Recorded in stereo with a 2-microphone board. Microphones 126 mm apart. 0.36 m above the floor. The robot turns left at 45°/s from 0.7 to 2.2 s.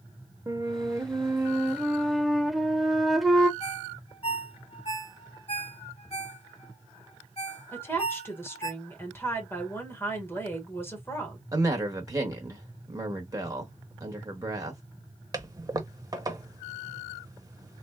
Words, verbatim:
Attached to the string and tied by one hind leg was a frog. A matter of opinion, murmured Belle under her breath.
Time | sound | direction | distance
0.5 | a flute | 25° right (ahead or behind) | 0.6 m
3.6 | a ringtone | 50° left (ahead or behind) | 1.9 m
7.7 | a woman speaking | 20° left (ahead or behind) | 1.5 m
11.5 | a woman speaking | 30° right (ahead or behind) | 0.9 m
15.3 | a toilet flushing | 30° right (ahead or behind) | 0.7 m